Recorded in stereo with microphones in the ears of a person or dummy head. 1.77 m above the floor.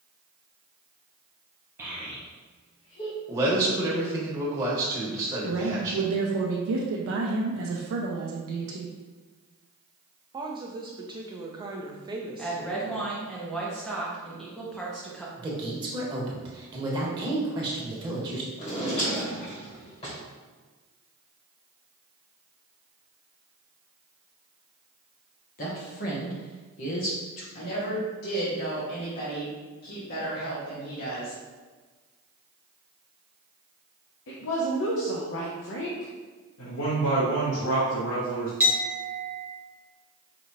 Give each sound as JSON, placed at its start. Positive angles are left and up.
{"t": 1.8, "sound": "a child speaking", "side_deg": -15, "distance_m": 0.6}
{"t": 3.3, "sound": "a man speaking", "side_deg": -20, "distance_m": 1.3}
{"t": 5.4, "sound": "a woman speaking", "side_deg": -75, "distance_m": 0.7}
{"t": 10.3, "sound": "a woman speaking", "side_deg": -20, "distance_m": 0.6}
{"t": 12.4, "sound": "a woman speaking", "side_deg": 5, "distance_m": 1.1}
{"t": 15.4, "sound": "a man speaking", "side_deg": -25, "distance_m": 1.3}
{"t": 18.6, "sound": "a drawer", "side_deg": 35, "distance_m": 1.9}
{"t": 25.6, "sound": "a man speaking", "side_deg": 40, "distance_m": 0.9}
{"t": 27.6, "sound": "a woman speaking", "side_deg": 55, "distance_m": 1.3}
{"t": 34.3, "sound": "a woman speaking", "side_deg": 65, "distance_m": 0.7}
{"t": 36.6, "sound": "a man speaking", "side_deg": 85, "distance_m": 1.3}
{"t": 38.6, "sound": "a clink", "side_deg": -15, "distance_m": 0.7}